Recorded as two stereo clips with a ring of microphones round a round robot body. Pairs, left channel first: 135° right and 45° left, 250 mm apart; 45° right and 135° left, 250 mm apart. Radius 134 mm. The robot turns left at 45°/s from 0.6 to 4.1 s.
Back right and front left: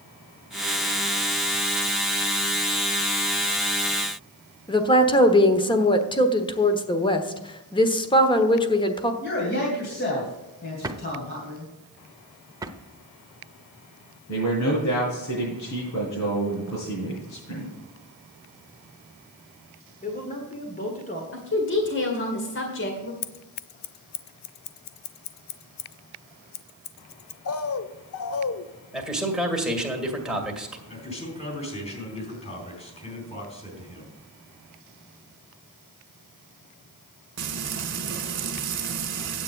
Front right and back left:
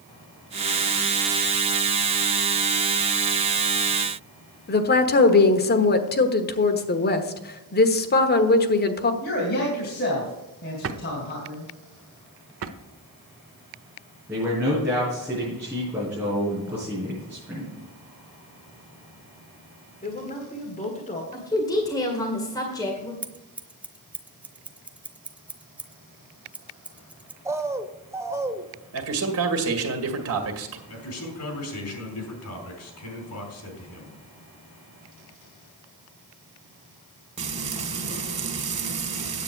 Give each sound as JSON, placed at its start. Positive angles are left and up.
{"t": 4.7, "sound": "a woman speaking", "azimuth_deg": -70, "distance_m": 1.3}
{"t": 9.2, "sound": "a man speaking", "azimuth_deg": -95, "distance_m": 3.0}
{"t": 10.8, "sound": "a drawer", "azimuth_deg": 120, "distance_m": 0.9}
{"t": 14.3, "sound": "a man speaking", "azimuth_deg": -145, "distance_m": 5.0}
{"t": 20.0, "sound": "a man speaking", "azimuth_deg": -95, "distance_m": 1.8}
{"t": 21.3, "sound": "a woman speaking", "azimuth_deg": -115, "distance_m": 2.0}
{"t": 23.2, "sound": "scissors", "azimuth_deg": -140, "distance_m": 0.7}
{"t": 27.4, "sound": "a bird", "azimuth_deg": -145, "distance_m": 0.9}
{"t": 28.9, "sound": "a man speaking", "azimuth_deg": 130, "distance_m": 2.0}
{"t": 30.9, "sound": "a man speaking", "azimuth_deg": -70, "distance_m": 4.0}
{"t": 37.4, "sound": "frying", "azimuth_deg": 75, "distance_m": 1.7}